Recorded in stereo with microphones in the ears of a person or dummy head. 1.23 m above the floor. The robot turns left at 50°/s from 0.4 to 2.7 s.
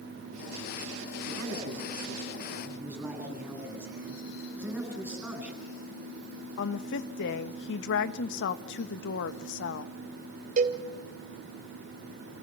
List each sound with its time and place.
1.3 s a man speaking: 105° right, 9.5 m; by 5.7 s 175° right, 9.5 m
6.6 s a woman speaking: 65° left (ahead or behind), 1.1 m
10.6 s a cowbell: 40° right (ahead or behind), 3.5 m